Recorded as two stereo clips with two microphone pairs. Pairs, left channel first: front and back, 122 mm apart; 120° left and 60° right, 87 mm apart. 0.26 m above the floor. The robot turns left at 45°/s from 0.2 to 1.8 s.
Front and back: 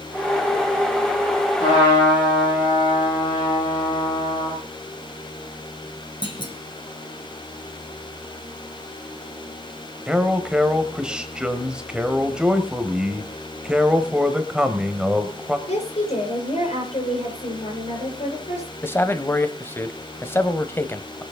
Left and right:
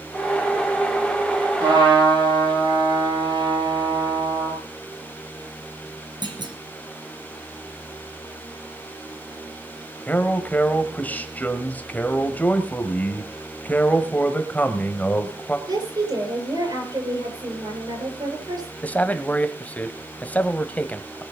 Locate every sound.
1.6 s a trumpet: 45° right, 9 m; by 4.6 s 55° right, 9 m
6.2 s a clunk: 40° right, 2.5 m
10.1 s a man speaking: 120° left, 1.3 m
15.7 s a woman speaking: 30° right, 5 m
18.8 s a man speaking: 60° left, 1.0 m